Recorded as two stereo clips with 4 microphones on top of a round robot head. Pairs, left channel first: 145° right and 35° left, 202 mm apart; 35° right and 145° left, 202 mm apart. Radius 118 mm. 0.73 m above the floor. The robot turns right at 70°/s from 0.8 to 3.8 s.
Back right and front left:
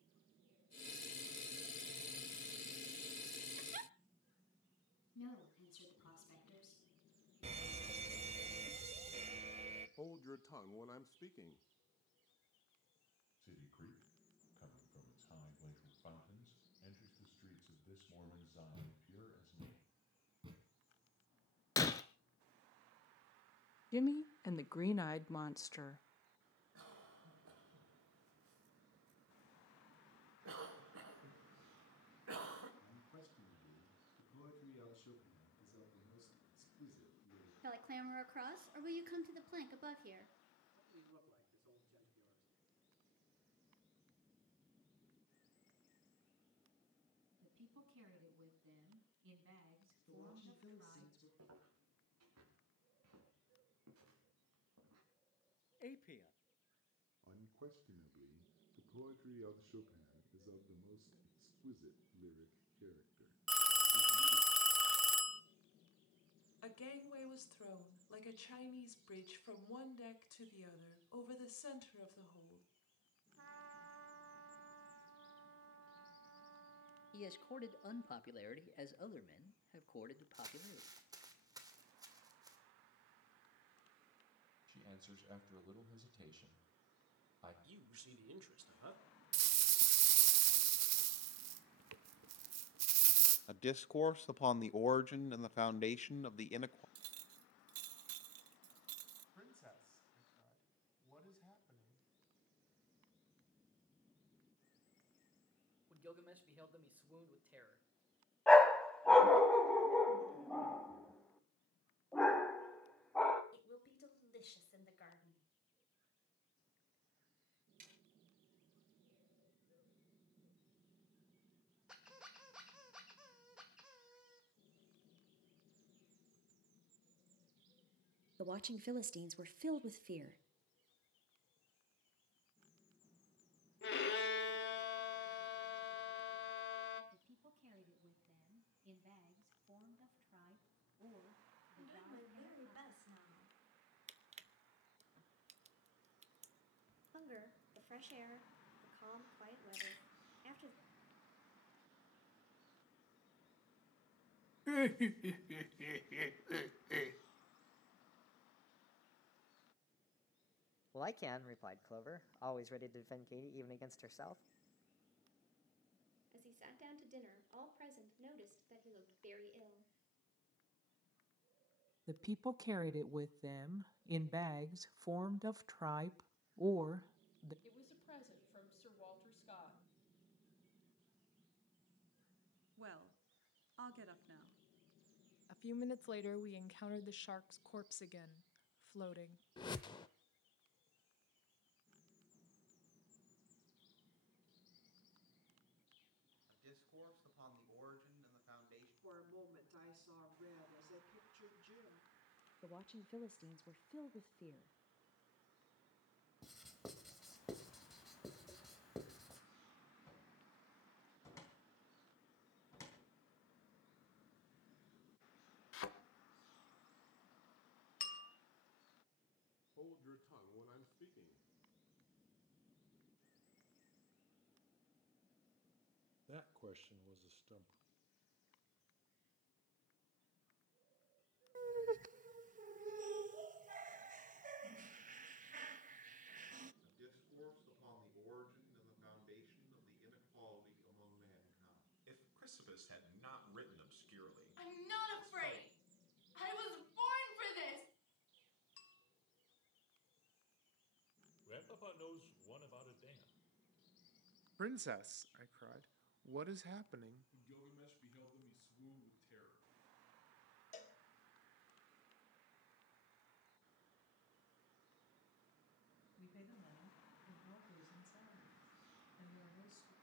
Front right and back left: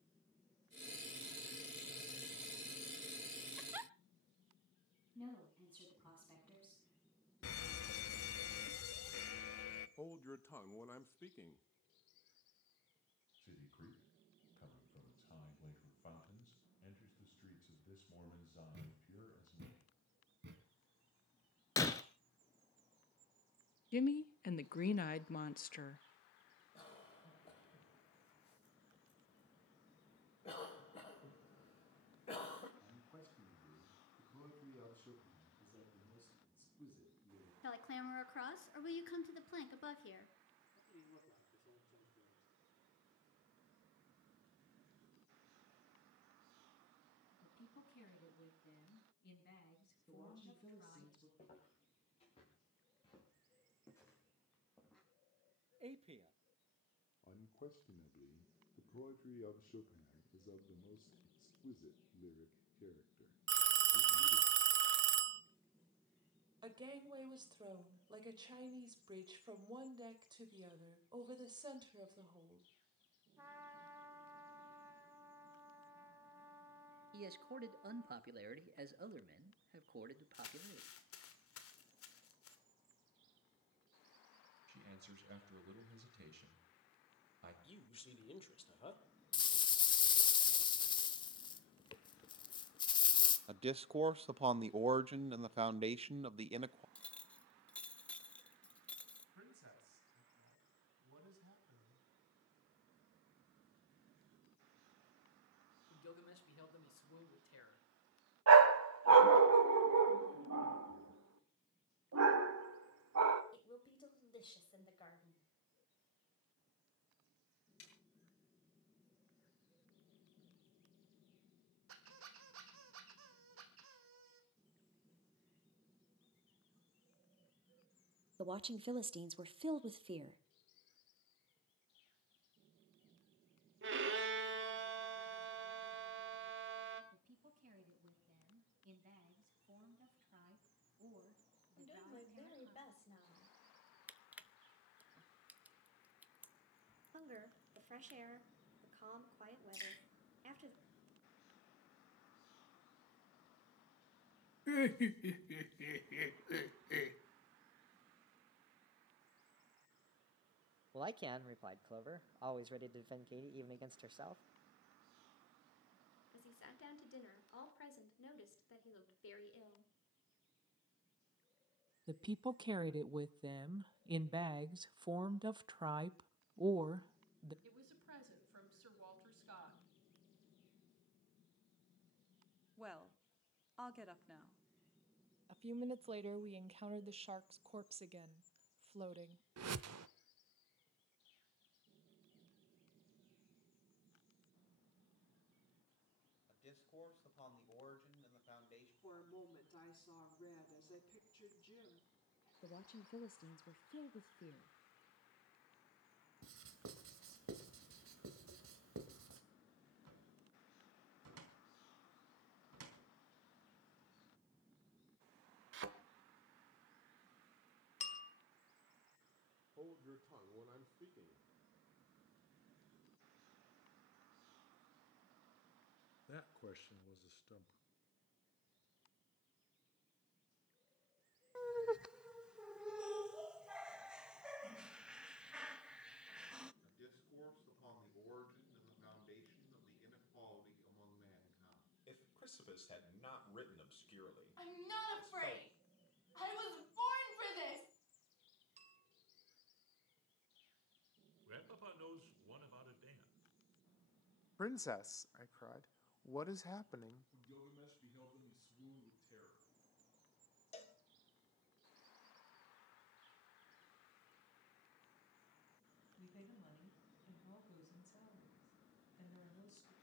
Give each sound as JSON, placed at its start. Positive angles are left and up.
{"t": 3.6, "sound": "a giggle", "azimuth_deg": 55, "distance_m": 1.0}
{"t": 5.2, "sound": "a woman speaking", "azimuth_deg": -115, "distance_m": 8.0}
{"t": 7.4, "sound": "an alarm", "azimuth_deg": -25, "distance_m": 1.1}
{"t": 10.0, "sound": "a man speaking", "azimuth_deg": -100, "distance_m": 1.1}
{"t": 13.4, "sound": "a man speaking", "azimuth_deg": -90, "distance_m": 4.0}
{"t": 18.7, "sound": "a thud", "azimuth_deg": 105, "distance_m": 3.0}
{"t": 21.8, "sound": "breaking glass", "azimuth_deg": -90, "distance_m": 0.7}
{"t": 23.9, "sound": "a woman speaking", "azimuth_deg": -75, "distance_m": 0.8}
{"t": 26.8, "sound": "a cough", "azimuth_deg": 30, "distance_m": 4.5}
{"t": 32.8, "sound": "a man speaking", "azimuth_deg": -115, "distance_m": 8.0}
{"t": 37.6, "sound": "a woman speaking", "azimuth_deg": -10, "distance_m": 2.5}
{"t": 40.7, "sound": "a man speaking", "azimuth_deg": 25, "distance_m": 9.0}
{"t": 47.4, "sound": "a woman speaking", "azimuth_deg": 10, "distance_m": 7.5}
{"t": 50.1, "sound": "a woman speaking", "azimuth_deg": -105, "distance_m": 8.5}
{"t": 51.4, "sound": "footsteps", "azimuth_deg": 25, "distance_m": 7.0}
{"t": 55.8, "sound": "a man speaking", "azimuth_deg": -170, "distance_m": 1.1}
{"t": 57.2, "sound": "a man speaking", "azimuth_deg": 15, "distance_m": 1.9}
{"t": 63.5, "sound": "a phone ringing", "azimuth_deg": 125, "distance_m": 1.1}
{"t": 66.6, "sound": "a woman speaking", "azimuth_deg": -145, "distance_m": 3.5}
{"t": 73.4, "sound": "a trumpet", "azimuth_deg": 65, "distance_m": 2.0}
{"t": 77.1, "sound": "a man speaking", "azimuth_deg": 175, "distance_m": 1.3}
{"t": 80.3, "sound": "crumpling", "azimuth_deg": -40, "distance_m": 2.5}
{"t": 84.7, "sound": "a man speaking", "azimuth_deg": 105, "distance_m": 5.0}
{"t": 87.6, "sound": "a man speaking", "azimuth_deg": 30, "distance_m": 2.5}
{"t": 89.3, "sound": "a rattle", "azimuth_deg": 35, "distance_m": 1.0}
{"t": 93.5, "sound": "a man speaking", "azimuth_deg": -175, "distance_m": 0.6}
{"t": 97.0, "sound": "a clink", "azimuth_deg": 50, "distance_m": 0.8}
{"t": 99.3, "sound": "a man speaking", "azimuth_deg": 130, "distance_m": 5.5}
{"t": 105.9, "sound": "a man speaking", "azimuth_deg": -50, "distance_m": 3.5}
{"t": 108.5, "sound": "a dog barking", "azimuth_deg": 130, "distance_m": 1.4}
{"t": 113.5, "sound": "a woman speaking", "azimuth_deg": -105, "distance_m": 4.5}
{"t": 117.8, "sound": "a snare drum", "azimuth_deg": -15, "distance_m": 7.0}
{"t": 121.9, "sound": "a squeak", "azimuth_deg": 120, "distance_m": 2.5}
{"t": 128.4, "sound": "a woman speaking", "azimuth_deg": 80, "distance_m": 1.1}
{"t": 133.8, "sound": "a violin", "azimuth_deg": 180, "distance_m": 2.0}
{"t": 137.1, "sound": "a woman speaking", "azimuth_deg": 95, "distance_m": 6.5}
{"t": 141.8, "sound": "a woman speaking", "azimuth_deg": 25, "distance_m": 5.0}
{"t": 144.1, "sound": "crushing", "azimuth_deg": 70, "distance_m": 1.0}
{"t": 147.1, "sound": "a woman speaking", "azimuth_deg": 90, "distance_m": 2.0}
{"t": 149.7, "sound": "dripping", "azimuth_deg": -110, "distance_m": 9.5}
{"t": 154.7, "sound": "laughter", "azimuth_deg": -60, "distance_m": 1.4}
{"t": 160.9, "sound": "a man speaking", "azimuth_deg": 165, "distance_m": 0.8}
{"t": 166.3, "sound": "a woman speaking", "azimuth_deg": -20, "distance_m": 3.5}
{"t": 172.1, "sound": "a woman speaking", "azimuth_deg": 95, "distance_m": 0.9}
{"t": 177.6, "sound": "a woman speaking", "azimuth_deg": 150, "distance_m": 4.0}
{"t": 182.8, "sound": "a woman speaking", "azimuth_deg": 60, "distance_m": 1.4}
{"t": 185.5, "sound": "a woman speaking", "azimuth_deg": -160, "distance_m": 0.7}
{"t": 189.6, "sound": "a whoosh", "azimuth_deg": 145, "distance_m": 0.6}
{"t": 196.5, "sound": "a man speaking", "azimuth_deg": 25, "distance_m": 5.0}
{"t": 199.0, "sound": "a woman speaking", "azimuth_deg": 30, "distance_m": 9.0}
{"t": 202.6, "sound": "a woman speaking", "azimuth_deg": -65, "distance_m": 1.0}
{"t": 206.4, "sound": "writing", "azimuth_deg": 125, "distance_m": 2.5}
{"t": 210.1, "sound": "a cupboard door", "azimuth_deg": 140, "distance_m": 4.0}
{"t": 215.7, "sound": "a thud", "azimuth_deg": -175, "distance_m": 1.0}
{"t": 218.0, "sound": "a bell", "azimuth_deg": -95, "distance_m": 2.0}
{"t": 219.8, "sound": "a man speaking", "azimuth_deg": -145, "distance_m": 2.0}
{"t": 226.3, "sound": "a man speaking", "azimuth_deg": -20, "distance_m": 1.1}
{"t": 231.6, "sound": "laughter", "azimuth_deg": 60, "distance_m": 0.7}
{"t": 236.8, "sound": "a man speaking", "azimuth_deg": 0, "distance_m": 7.5}
{"t": 242.1, "sound": "a man speaking", "azimuth_deg": 30, "distance_m": 4.5}
{"t": 244.6, "sound": "a shout", "azimuth_deg": -110, "distance_m": 7.0}
{"t": 248.8, "sound": "a bell", "azimuth_deg": -155, "distance_m": 3.5}
{"t": 251.5, "sound": "a man speaking", "azimuth_deg": 150, "distance_m": 3.5}
{"t": 254.6, "sound": "a man speaking", "azimuth_deg": 35, "distance_m": 0.7}
{"t": 257.3, "sound": "a man speaking", "azimuth_deg": -110, "distance_m": 10.0}
{"t": 260.7, "sound": "a cowbell", "azimuth_deg": -95, "distance_m": 2.5}
{"t": 266.2, "sound": "a woman speaking", "azimuth_deg": -95, "distance_m": 7.0}